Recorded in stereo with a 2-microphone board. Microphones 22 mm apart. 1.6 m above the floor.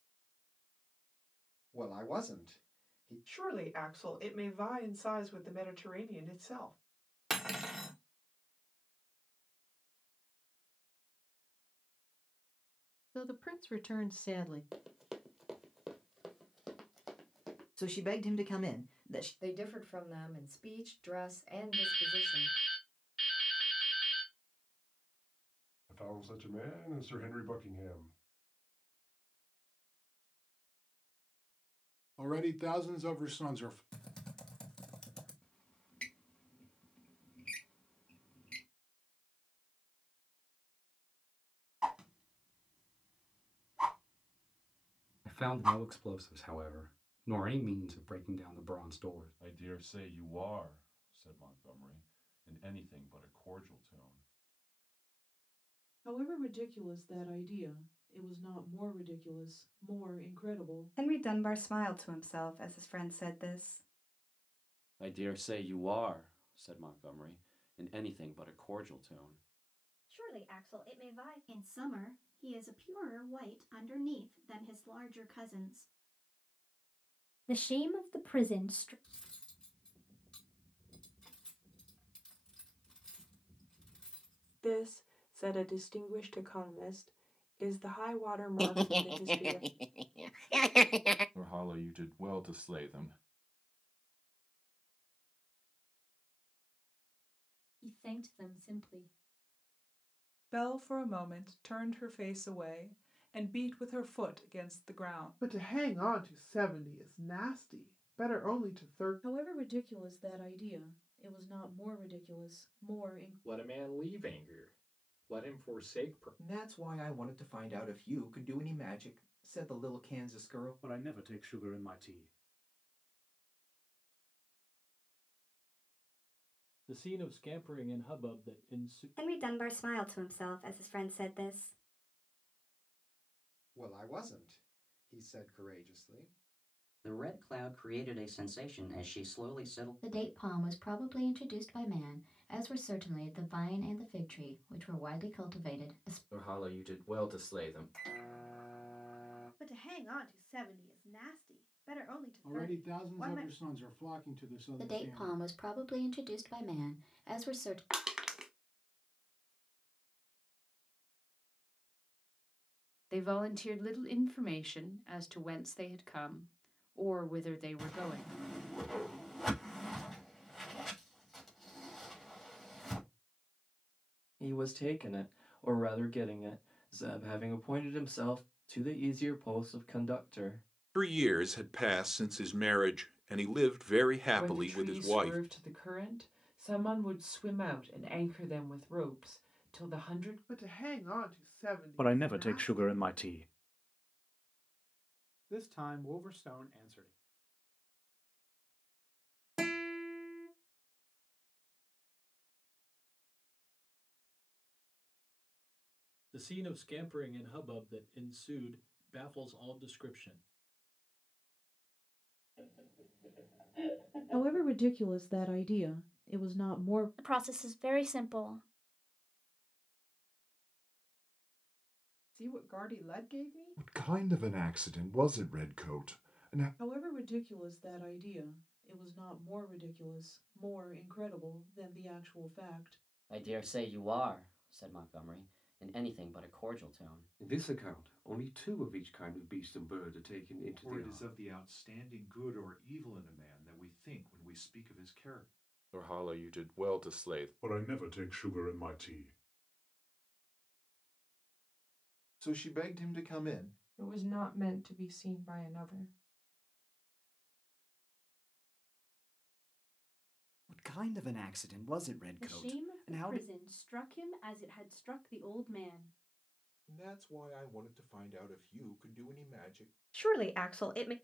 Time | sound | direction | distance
1.7 | a man speaking | 20° left (ahead or behind) | 3.5 m
3.3 | a woman speaking | 15° left (ahead or behind) | 3 m
7.3 | cutlery clinking | 10° right (ahead or behind) | 1.1 m
13.2 | a woman speaking | 55° left (ahead or behind) | 1.0 m
14.7 | running footsteps | 5° right (ahead or behind) | 1.7 m
17.8 | a man speaking | 40° left (ahead or behind) | 0.9 m
19.4 | a woman speaking | 15° left (ahead or behind) | 1.9 m
21.7 | dripping | 10° left (ahead or behind) | 2.5 m
25.9 | a man speaking | 20° left (ahead or behind) | 4 m
32.2 | a man speaking | centre (ahead or behind) | 1.0 m
33.9 | typing on a keyboard | 30° left (ahead or behind) | 1.5 m
35.4 | a squeak | 50° left (ahead or behind) | 1.3 m
41.8 | a whoosh | 30° right (ahead or behind) | 1.2 m
45.2 | a man speaking | centre (ahead or behind) | 3 m
49.4 | a man speaking | 40° left (ahead or behind) | 3 m
56.0 | a woman speaking | 30° left (ahead or behind) | 3 m
61.0 | a woman speaking | 70° left (ahead or behind) | 1.3 m
65.0 | a man speaking | 5° left (ahead or behind) | 0.9 m
70.1 | a woman speaking | 20° left (ahead or behind) | 2.5 m
71.5 | a woman speaking | 10° right (ahead or behind) | 1.7 m
77.5 | a woman speaking | 75° left (ahead or behind) | 1.3 m
79.0 | cutlery clinking | 30° left (ahead or behind) | 4 m
84.6 | a woman speaking | 30° left (ahead or behind) | 2 m
88.6 | laughter | 15° left (ahead or behind) | 0.5 m
91.3 | a man speaking | 55° right (ahead or behind) | 0.8 m
97.8 | a woman speaking | 35° left (ahead or behind) | 3 m
100.5 | a woman speaking | 15° left (ahead or behind) | 1.1 m
105.4 | a woman speaking | 30° left (ahead or behind) | 0.9 m
109.2 | a woman speaking | centre (ahead or behind) | 3.5 m
113.5 | a man speaking | 35° left (ahead or behind) | 4 m
116.4 | a man speaking | 35° left (ahead or behind) | 1.1 m
120.8 | a man speaking | centre (ahead or behind) | 3 m
126.9 | a man speaking | 30° left (ahead or behind) | 0.8 m
129.2 | a woman speaking | 75° left (ahead or behind) | 1.7 m
133.8 | a man speaking | 25° left (ahead or behind) | 3 m
137.0 | a man speaking | 35° left (ahead or behind) | 4 m
140.0 | a woman speaking | 45° left (ahead or behind) | 3 m
146.3 | a man speaking | 20° left (ahead or behind) | 3 m
147.9 | a microwave | 25° left (ahead or behind) | 3 m
149.6 | a woman speaking | 40° left (ahead or behind) | 1.8 m
152.4 | a man speaking | 50° left (ahead or behind) | 2 m
154.8 | a woman speaking | 10° left (ahead or behind) | 1.7 m
157.9 | crushing | 20° right (ahead or behind) | 1.2 m
163.1 | a woman speaking | 15° left (ahead or behind) | 1.2 m
167.8 | a whoosh | 10° left (ahead or behind) | 2.5 m
174.4 | a man speaking | 65° left (ahead or behind) | 1.7 m
180.9 | a man speaking | 20° right (ahead or behind) | 0.7 m
184.4 | a woman speaking | 15° right (ahead or behind) | 1.5 m
190.5 | a woman speaking | 75° left (ahead or behind) | 1.4 m
192.0 | a man speaking | 60° left (ahead or behind) | 0.6 m
195.5 | a man speaking | centre (ahead or behind) | 0.9 m
199.6 | a guitar | 10° right (ahead or behind) | 1.2 m
206.3 | a man speaking | centre (ahead or behind) | 2.5 m
212.6 | laughter | 5° left (ahead or behind) | 2.5 m
214.3 | a woman speaking | 40° left (ahead or behind) | 0.5 m
217.2 | a woman speaking | 30° right (ahead or behind) | 0.8 m
222.3 | a woman speaking | 50° left (ahead or behind) | 1.7 m
223.8 | a man speaking | 50° right (ahead or behind) | 0.6 m
226.8 | a woman speaking | 15° left (ahead or behind) | 3.5 m
233.3 | a man speaking | 20° right (ahead or behind) | 1.4 m
237.4 | a man speaking | 60° left (ahead or behind) | 1.8 m
240.8 | a man speaking | 20° left (ahead or behind) | 1.7 m
245.9 | a man speaking | 45° right (ahead or behind) | 0.7 m
247.6 | a man speaking | 30° left (ahead or behind) | 3 m
252.4 | a man speaking | 55° left (ahead or behind) | 1.3 m
254.0 | a woman speaking | 10° left (ahead or behind) | 2.5 m
260.7 | a man speaking | centre (ahead or behind) | 0.7 m
262.4 | a woman speaking | 55° left (ahead or behind) | 1.8 m
266.9 | a man speaking | centre (ahead or behind) | 4 m
270.1 | a woman speaking | 50° left (ahead or behind) | 1.0 m